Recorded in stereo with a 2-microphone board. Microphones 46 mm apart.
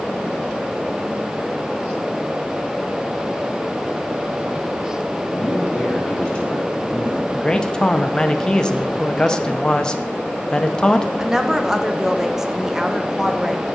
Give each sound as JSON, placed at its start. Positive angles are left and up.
{"t": 5.3, "sound": "a man speaking", "side_deg": 25, "distance_m": 2.5}
{"t": 7.3, "sound": "a man speaking", "side_deg": 20, "distance_m": 0.8}
{"t": 11.2, "sound": "a woman speaking", "side_deg": -10, "distance_m": 0.7}